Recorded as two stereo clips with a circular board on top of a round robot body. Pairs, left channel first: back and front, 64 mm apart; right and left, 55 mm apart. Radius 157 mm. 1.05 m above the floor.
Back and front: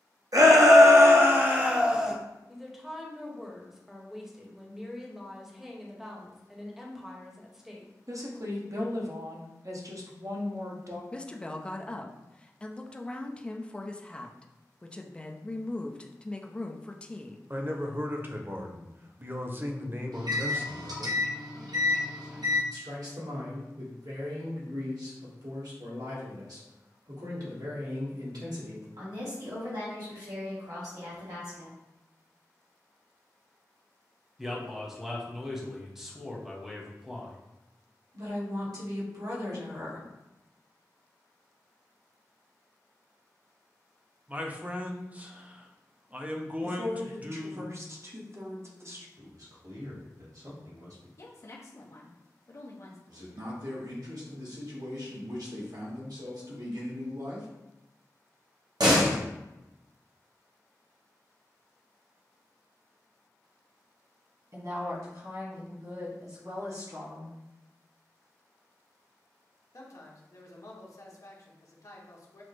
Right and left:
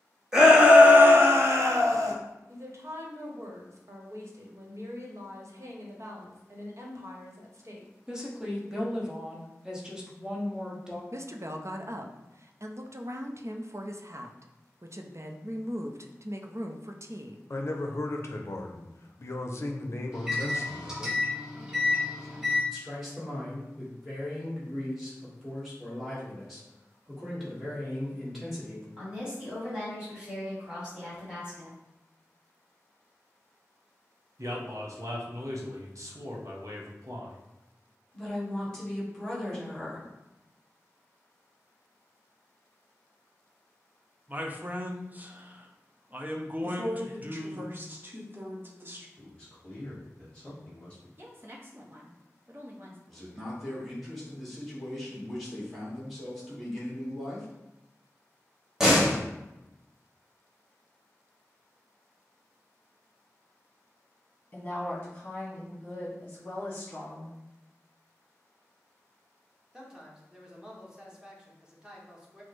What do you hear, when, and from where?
0.3 s a shout: 15° left, 1.0 m; by 2.1 s 80° left, 1.1 m
2.5 s a woman speaking: 80° left, 1.1 m
8.1 s a woman speaking: 15° left, 1.1 m
11.1 s a woman speaking: 105° left, 0.6 m
17.5 s a man speaking: 55° right, 0.7 m
20.1 s a microwave: 10° left, 0.8 m
22.7 s a man speaking: straight ahead, 1.7 m
29.0 s a woman speaking: 15° left, 2 m
34.4 s a man speaking: 80° left, 1.1 m
38.1 s a woman speaking: 10° right, 1.7 m
44.3 s a man speaking: 50° left, 0.7 m
46.6 s a woman speaking: 40° left, 0.9 m
49.2 s a man speaking: 15° right, 1.9 m
51.2 s a woman speaking: 140° left, 0.8 m
53.1 s a man speaking: straight ahead, 1.6 m
58.8 s a door slam: 10° left, 0.9 m
64.5 s a woman speaking: 25° right, 1.7 m
69.7 s a man speaking: 165° left, 1.2 m